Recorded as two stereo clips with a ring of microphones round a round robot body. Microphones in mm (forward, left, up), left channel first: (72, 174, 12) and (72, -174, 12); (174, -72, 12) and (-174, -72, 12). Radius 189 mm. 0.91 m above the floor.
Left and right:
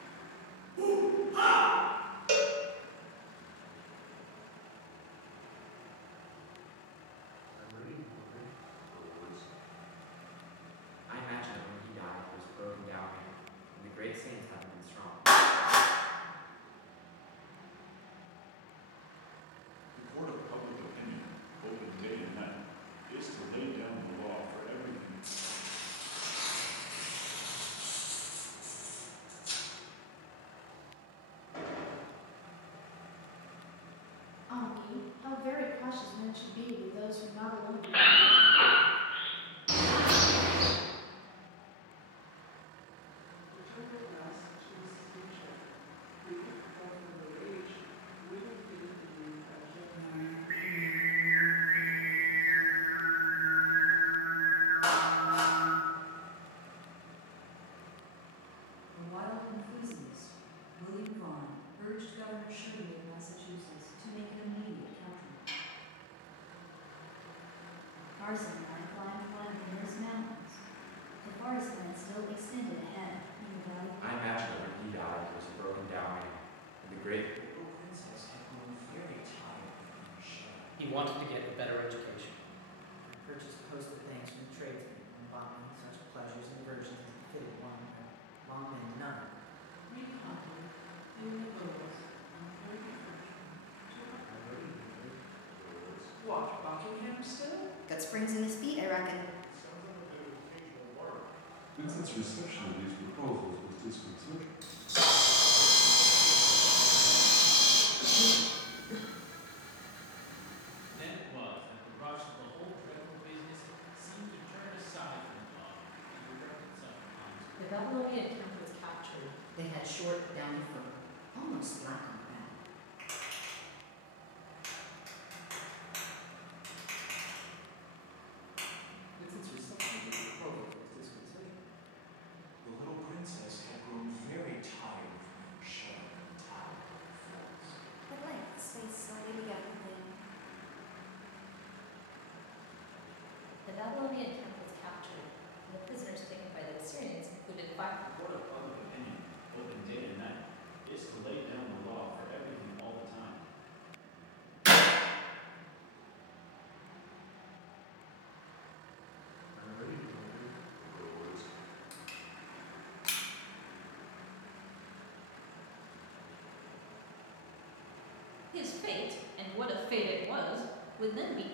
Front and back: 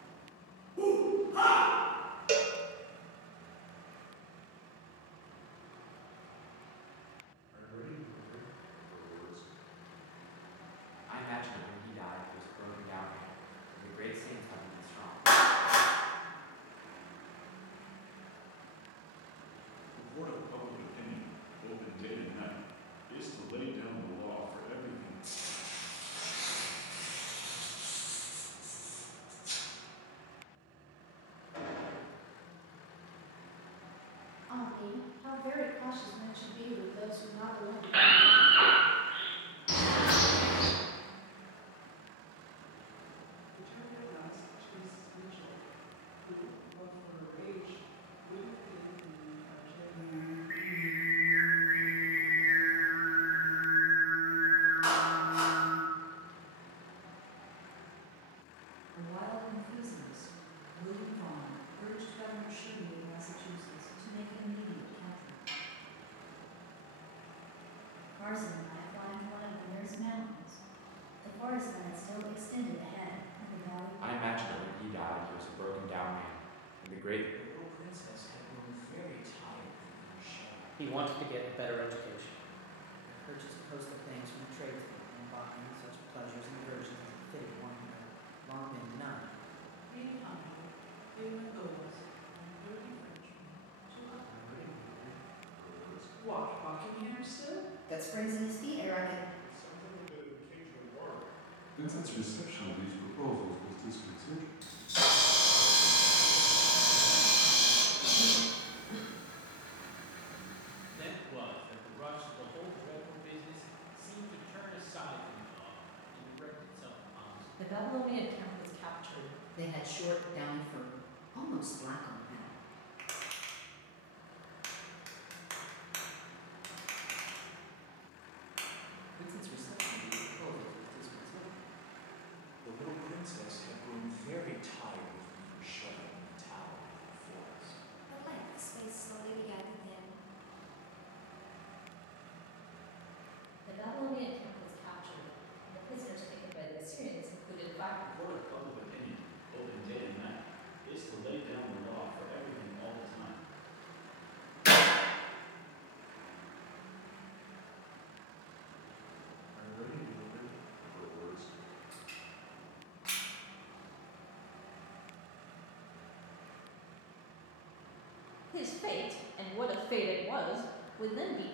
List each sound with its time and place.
0.8 s a shout: 95° right, 0.8 m; by 2.0 s 30° left, 0.5 m
2.3 s a cowbell: 115° right, 0.5 m
7.5 s a man speaking: 165° left, 1.8 m
11.1 s a man speaking: 30° right, 0.9 m
15.3 s a clap: straight ahead, 0.6 m
20.0 s a man speaking: 60° right, 0.8 m
25.2 s tearing paper: 35° left, 0.5 m
31.5 s a gunshot: 10° left, 1.2 m
34.5 s a woman speaking: 120° left, 1.3 m
37.8 s a scream: 175° left, 0.8 m
39.7 s a bird: 40° right, 0.8 m
43.5 s a woman speaking: 145° left, 2.0 m
49.9 s singing: 65° right, 0.6 m
54.8 s a clap: 20° left, 0.9 m
58.9 s a woman speaking: 155° left, 1.9 m
65.5 s a snare drum: 170° left, 1.6 m
68.1 s a woman speaking: 155° left, 1.7 m
74.0 s a man speaking: 125° right, 0.6 m
77.3 s a man speaking: 140° left, 1.4 m
80.8 s a man speaking: 100° right, 0.6 m
83.1 s a man speaking: 115° right, 0.6 m
89.9 s a woman speaking: 145° left, 2.0 m
94.3 s a man speaking: 125° left, 1.5 m
96.2 s a woman speaking: 75° left, 0.9 m
97.9 s a woman speaking: 75° left, 0.6 m
99.4 s a man speaking: 70° right, 1.1 m
101.8 s a man speaking: 25° right, 1.1 m
104.6 s a camera shutter: 10° right, 1.2 m
111.0 s a man speaking: 95° right, 1.0 m
117.6 s a woman speaking: 140° left, 0.6 m
119.6 s a woman speaking: 45° right, 0.6 m
123.0 s tapping: 145° right, 0.8 m
129.2 s a man speaking: 145° right, 0.7 m
132.6 s a man speaking: 90° right, 1.0 m
138.1 s a woman speaking: 10° left, 0.5 m
143.7 s a woman speaking: 70° left, 0.8 m
148.0 s a man speaking: straight behind, 1.9 m
154.7 s a clap: 50° right, 0.7 m
159.6 s a man speaking: 80° left, 0.9 m
161.9 s crushing: 85° left, 0.9 m
168.5 s a woman speaking: 80° right, 0.5 m